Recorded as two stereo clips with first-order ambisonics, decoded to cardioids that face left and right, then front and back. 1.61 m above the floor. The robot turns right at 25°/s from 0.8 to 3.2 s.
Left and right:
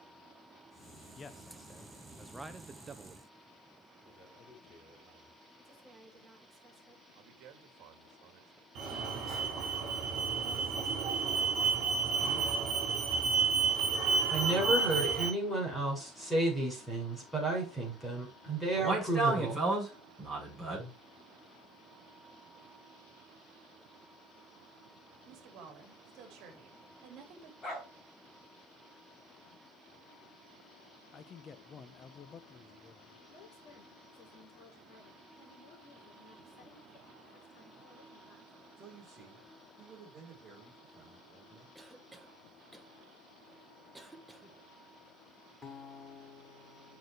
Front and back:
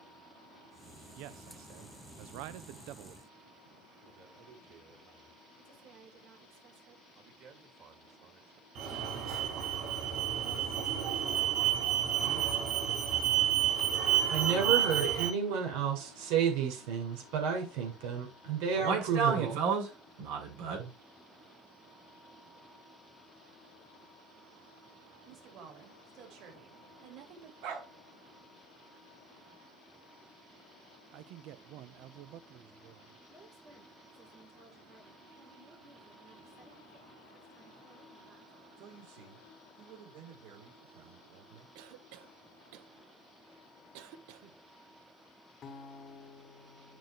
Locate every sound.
1.2 s a man speaking: 155° left, 0.7 m; by 3.2 s 155° right, 0.7 m
4.0 s a man speaking: 155° left, 5 m
5.5 s a woman speaking: straight behind, 6.5 m
7.2 s a man speaking: 130° right, 2.5 m
8.8 s a fire alarm: 140° right, 6.5 m
14.3 s a woman speaking: 170° left, 7 m
18.8 s a man speaking: 175° left, 7.5 m
25.3 s a woman speaking: 140° right, 4 m
27.6 s a dog barking: 160° left, 5 m
31.1 s a man speaking: 155° left, 0.8 m
33.3 s a woman speaking: 120° left, 4 m
38.8 s a man speaking: 165° right, 5.5 m
41.8 s a cough: 175° right, 1.4 m
45.6 s a guitar: 35° left, 1.4 m